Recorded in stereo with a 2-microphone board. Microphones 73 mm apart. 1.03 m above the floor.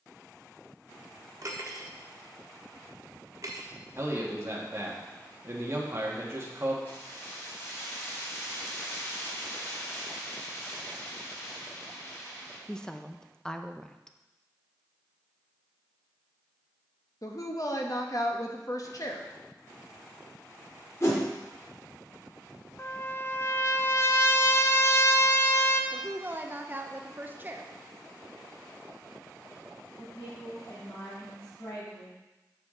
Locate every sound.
1.4 s cutlery clinking: 50° right (ahead or behind), 1.2 m
4.0 s a man speaking: 35° right (ahead or behind), 1.6 m
6.8 s keys jangling: 30° left (ahead or behind), 2.5 m
12.7 s a woman speaking: 10° left (ahead or behind), 0.6 m
17.2 s a woman speaking: 50° left (ahead or behind), 1.1 m
21.0 s a whoosh: 40° left (ahead or behind), 2 m
22.8 s a trumpet: 35° left (ahead or behind), 0.5 m
25.9 s a woman speaking: 25° right (ahead or behind), 0.8 m
30.0 s a woman speaking: 60° left (ahead or behind), 2.5 m